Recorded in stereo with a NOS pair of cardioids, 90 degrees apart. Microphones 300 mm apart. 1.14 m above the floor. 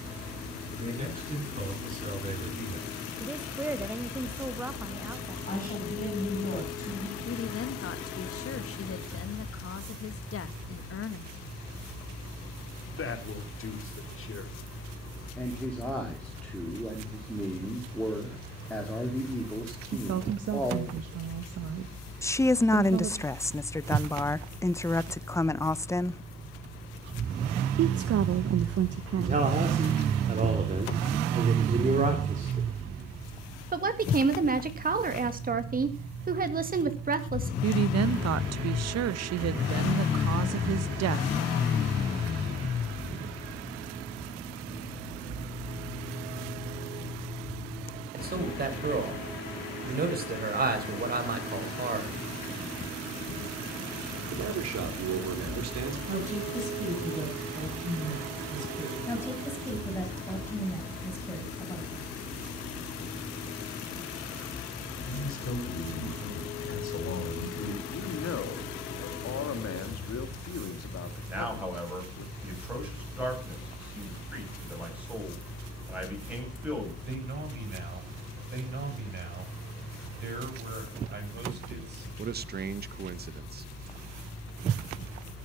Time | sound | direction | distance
0.7 | a man speaking | 30° right | 10 m
3.2 | a woman speaking | 5° right | 1.1 m
5.5 | a woman speaking | 25° left | 6 m
7.2 | a woman speaking | 50° left | 1.2 m
12.9 | a man speaking | 45° left | 3.5 m
15.4 | a man speaking | 5° left | 3 m
19.9 | a woman speaking | 60° right | 1.5 m
22.2 | a woman speaking | 10° left | 0.6 m
27.8 | a woman speaking | 55° right | 0.8 m
29.2 | a man speaking | 25° right | 3.5 m
33.7 | a woman speaking | 30° right | 1.9 m
37.6 | a woman speaking | 60° right | 0.8 m
48.1 | a man speaking | 30° right | 4.5 m
54.3 | a man speaking | 65° right | 3.5 m
56.1 | a woman speaking | 25° right | 9 m
59.1 | a woman speaking | 5° left | 7 m
65.0 | a man speaking | 50° left | 4.5 m
67.9 | a man speaking | 60° left | 1.8 m
71.3 | a man speaking | 5° right | 9 m
77.0 | a man speaking | 35° right | 8.5 m
82.2 | a man speaking | 35° right | 0.8 m